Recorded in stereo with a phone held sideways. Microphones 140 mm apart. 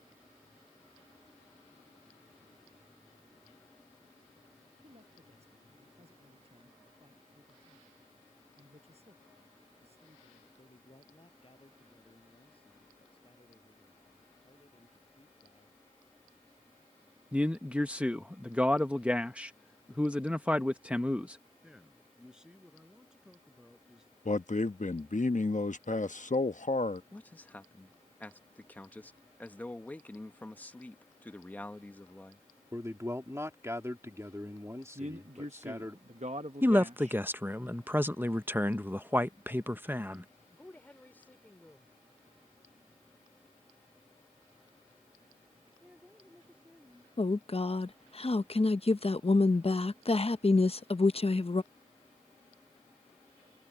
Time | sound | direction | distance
4.8 | a man speaking | 45° right (ahead or behind) | ?
10.6 | a man speaking | 40° left (ahead or behind) | ?
17.3 | a man speaking | 10° right (ahead or behind) | ?
21.6 | a man speaking | 5° right (ahead or behind) | ?
24.2 | a man speaking | 65° left (ahead or behind) | ?
27.1 | a man speaking | 10° left (ahead or behind) | ?
32.7 | a man speaking | 20° right (ahead or behind) | ?
35.0 | a man speaking | 55° right (ahead or behind) | ?
36.6 | a man speaking | 15° right (ahead or behind) | ?
40.5 | a woman speaking | 15° left (ahead or behind) | ?
45.8 | a woman speaking | 5° right (ahead or behind) | ?
47.2 | a woman speaking | 45° left (ahead or behind) | ?